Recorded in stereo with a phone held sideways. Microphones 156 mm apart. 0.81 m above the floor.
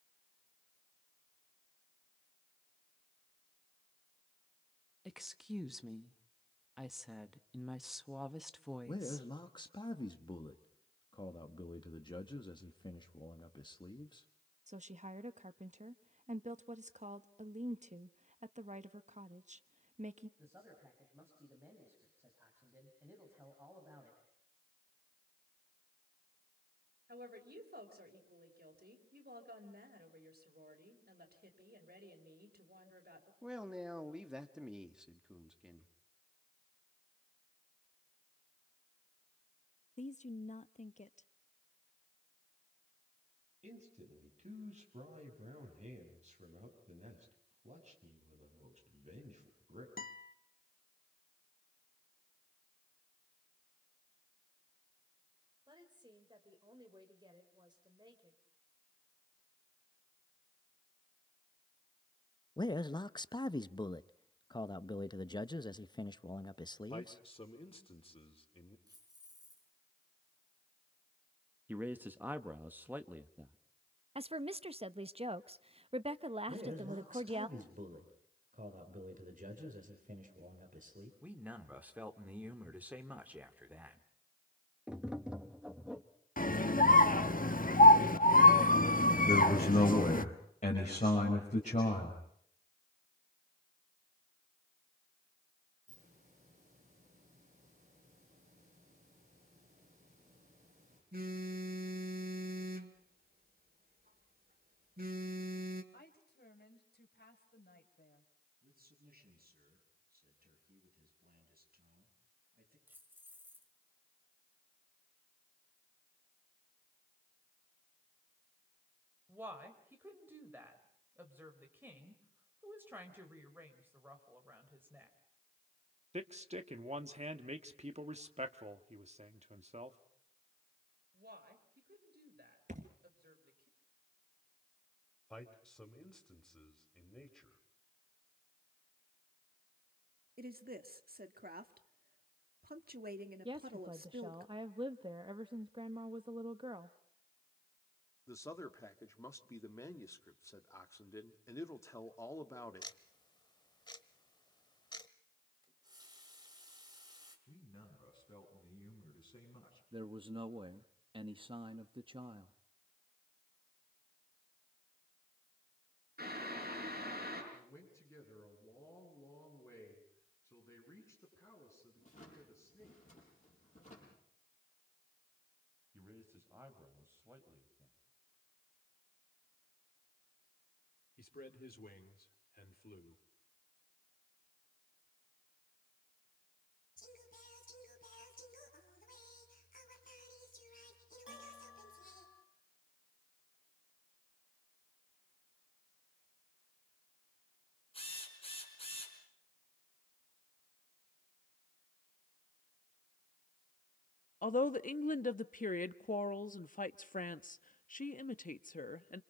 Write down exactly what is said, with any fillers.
"Excuse me," I said in my suavest voice. "Where's Lark Spivey's bullet?" called out Billy to the judges as he finished rolling up his sleeves. So she hired a carpenter and built what is called a lean-to at the right of her cottage, making... "This other package must be the manuscript," says Oxenden, "and it'll tell all about it." However, you folks are equally guilty. You've all gone mad over your sorority and left Hippie and Reddy and me to wander about... "Well, now, leave that to me," said Coonskin. "Please do not think it." Instantly, two spry brown hands from out the nest clutched me with a most vengeful grip. But it seemed that the only way to get it was to make it. "Where's Lark Spivey's bullet?" called out Billy to the judges as he finished rolling up his sleeves. "Like some instances in..." He raised his eyebrows slightly at that. As for Mister Sedley's jokes, Rebecca laughed at them with a cordiality. "Bullet," called out Billy to the judges as he finished rolling up his sleeve. We none of us felt in the humor to say much after that. There was nowhere any sign of the child. I determined to pass the night there. "With submission, sir," said Turkey with his blandest tone. "I think..." "Why, he couldn't do that," observed the king, who was trying to rearrange the ruffle around his neck. "Thick stick in one's hand makes people respectful," he was saying to himself. "Why, he couldn't do that," observed the king. Cite some instances in nature. "It is this," said Kraft, punctuating in a yes, puddle of spilled... I have lived there ever since Grandma was a little girl." "This other package must be the manuscript," said Oxenden, "and it'll tell all about it." We none of us felt in the humor to say much. There was nowhere any sign of the child. They went together a long, long way, till they reached the palace of the King of the Snakes. He raised his eyebrows slightly at that. He spread his wings and flew. Jingle bells, jingle bells, jingle all the way. Oh, what fun it is to ride in a one-horse open sleigh. Although the England of the period quarrels and fights France, she imitates her and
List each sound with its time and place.
5.0 s a woman speaking: centre (ahead or behind), 1.0 m
8.9 s a man speaking: 30° left (ahead or behind), 1.4 m
14.7 s a woman speaking: 45° right (ahead or behind), 0.9 m
20.4 s a man speaking: 15° right (ahead or behind), 5 m
27.1 s a woman speaking: 80° right, 4 m
33.4 s a man speaking: 5° right (ahead or behind), 1.6 m
40.0 s a woman speaking: 45° left (ahead or behind), 0.7 m
43.6 s a man speaking: 45° right (ahead or behind), 7 m
50.0 s a guitar: 60° left (ahead or behind), 1.0 m
55.7 s a woman speaking: 25° right (ahead or behind), 3.5 m
62.6 s a man speaking: 25° left (ahead or behind), 0.7 m
66.9 s a man speaking: 35° left (ahead or behind), 2.5 m
68.9 s keys jangling: 25° right (ahead or behind), 6.5 m
71.7 s a man speaking: 10° right (ahead or behind), 1.1 m
74.2 s a woman speaking: 35° right (ahead or behind), 0.7 m
76.5 s a man speaking: 55° right (ahead or behind), 4 m
81.2 s a man speaking: 10° right (ahead or behind), 2 m
84.9 s tapping: 5° right (ahead or behind), 1.3 m
86.4 s a scream: 60° left (ahead or behind), 1.3 m
89.2 s a man speaking: 45° left (ahead or behind), 5 m
95.9 s a hiss: 50° right (ahead or behind), 10 m
101.1 s a phone buzzing: 65° right (ahead or behind), 2 m
105.9 s a woman speaking: 85° left, 3.5 m
108.6 s a man speaking: 65° right (ahead or behind), 7.5 m
112.9 s keys jangling: 10° right (ahead or behind), 3 m
119.3 s a woman speaking: 15° right (ahead or behind), 4 m
126.1 s a man speaking: 45° right (ahead or behind), 1.5 m
131.1 s a woman speaking: 80° right, 4 m
132.7 s a thud: 50° right (ahead or behind), 2.0 m
135.3 s a man speaking: 10° left (ahead or behind), 2.5 m
140.4 s a woman speaking: 65° right (ahead or behind), 1.4 m
143.4 s a woman speaking: 30° right (ahead or behind), 0.8 m
148.3 s a man speaking: 15° left (ahead or behind), 1.6 m
152.8 s ticking: 25° left (ahead or behind), 0.8 m
155.6 s a running tap: 25° right (ahead or behind), 3 m
157.5 s a man speaking: 30° left (ahead or behind), 8.5 m
159.9 s a man speaking: 30° right (ahead or behind), 0.8 m
166.2 s boiling: 70° right (ahead or behind), 6.5 m
167.5 s a man speaking: 15° left (ahead or behind), 9.5 m
172.0 s a drawer: 45° left (ahead or behind), 7 m
175.9 s a man speaking: 15° right (ahead or behind), 4 m
181.2 s a man speaking: 65° left (ahead or behind), 3 m
187.0 s singing: 55° left (ahead or behind), 4 m
191.3 s a bell: 5° right (ahead or behind), 8.5 m
197.9 s a drill: 35° left (ahead or behind), 5 m
204.4 s a woman speaking: 55° left (ahead or behind), 0.8 m